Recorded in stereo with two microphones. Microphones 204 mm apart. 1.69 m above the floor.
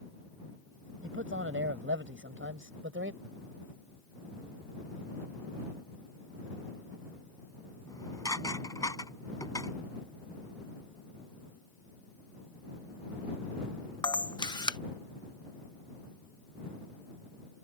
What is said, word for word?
He puts on an air of levity sometimes, but there ain't...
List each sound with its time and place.
1.0 s a man speaking: 80° right
7.9 s dishes clattering: 15° left (ahead or behind)
14.0 s a camera shutter: 20° left (ahead or behind)